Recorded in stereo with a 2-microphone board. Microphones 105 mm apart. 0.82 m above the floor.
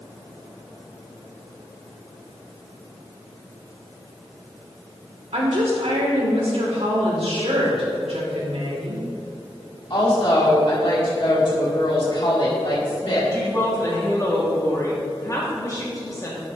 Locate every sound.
5.3 s a woman speaking: 80° right, 2.0 m
9.9 s a woman speaking: 50° left (ahead or behind), 1.9 m
13.3 s a woman speaking: 35° left (ahead or behind), 1.4 m